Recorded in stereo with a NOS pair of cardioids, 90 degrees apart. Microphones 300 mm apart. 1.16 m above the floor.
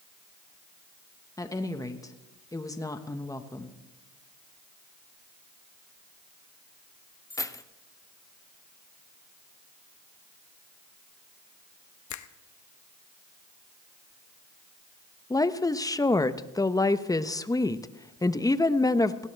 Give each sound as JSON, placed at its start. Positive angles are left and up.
{"t": 1.4, "sound": "a woman speaking", "azimuth_deg": 10, "distance_m": 1.5}
{"t": 7.3, "sound": "keys jangling", "azimuth_deg": 10, "distance_m": 0.9}
{"t": 12.1, "sound": "a finger snap", "azimuth_deg": 70, "distance_m": 1.0}
{"t": 15.3, "sound": "a woman speaking", "azimuth_deg": 10, "distance_m": 0.8}